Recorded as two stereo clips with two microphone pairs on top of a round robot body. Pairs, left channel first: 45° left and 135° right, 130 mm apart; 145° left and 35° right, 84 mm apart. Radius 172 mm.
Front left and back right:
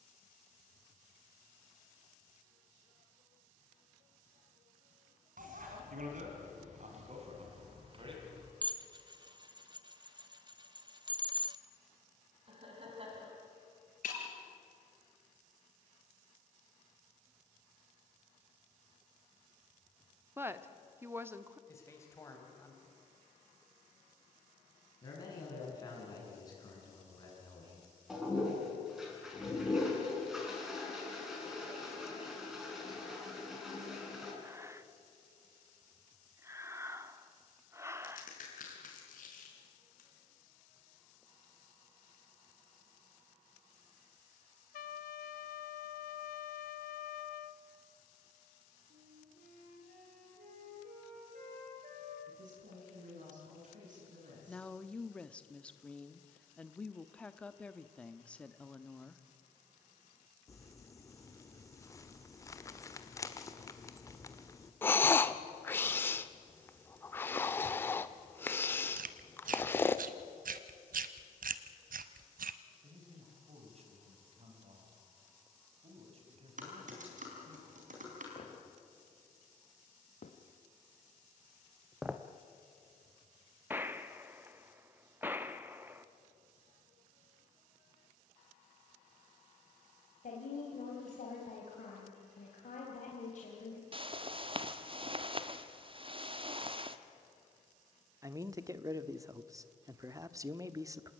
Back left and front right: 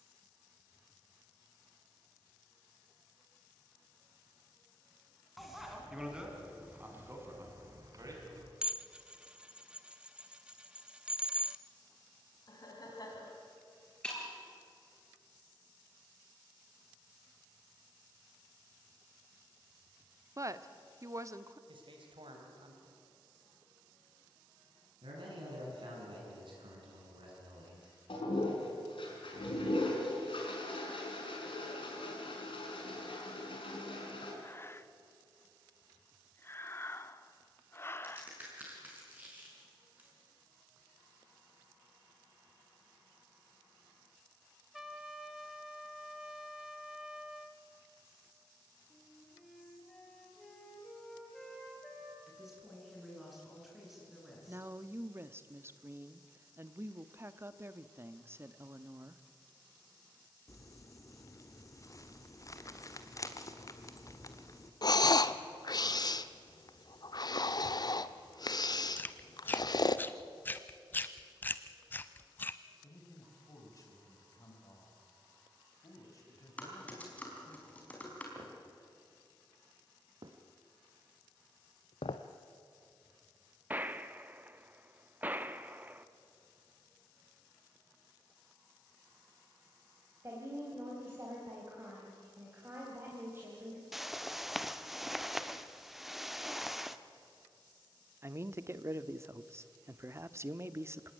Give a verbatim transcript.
You want to do it? Um, go for it, man. Ready? But he wasn't. His face torn. Um, there are many other unfounded ideas current among the Red Elite. Now you rest, Miss Green, and we will pack up everything, said Eleanor. Anything foolish will become awful. Foolish because none of this is simple. That you need not be severed by a crime, and a crime of that nature leads. I mean to get rid of these hopes, and perhaps you may be surprised.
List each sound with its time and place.
5.4 s a bicycle bell: 125° right, 4 m; by 8.5 s 75° right, 4 m
8.6 s dishes clattering: 115° right, 0.9 m
12.5 s laughter: 175° right, 5.5 m
14.0 s breaking glass: 65° left, 5.5 m
20.4 s a woman speaking: 70° right, 1.2 m
21.7 s a man speaking: 20° right, 3 m
25.0 s a man speaking: 15° right, 7 m
28.1 s a toilet flushing: 140° left, 5 m
34.4 s breathing: 175° left, 1.1 m
38.0 s a crack: 35° left, 5.5 m
44.7 s a trumpet: 50° left, 0.6 m
48.9 s a flute: 125° right, 5 m
52.3 s a woman speaking: 125° right, 7.5 m
54.5 s a woman speaking: 30° right, 1.1 m
60.5 s crumpling: 110° left, 1.7 m
64.8 s breathing: 120° left, 0.9 m
69.0 s chewing: 145° right, 0.6 m
72.8 s a man speaking: 170° right, 4.5 m
76.6 s typing on a keyboard: 145° right, 5 m
78.3 s footsteps: straight ahead, 5 m; by 82.2 s 150° left, 1.2 m
83.7 s a gunshot: 85° right, 1.3 m
90.2 s a woman speaking: 30° left, 3.5 m
93.9 s a whoosh: 125° right, 1.2 m
98.2 s a man speaking: 85° right, 1.0 m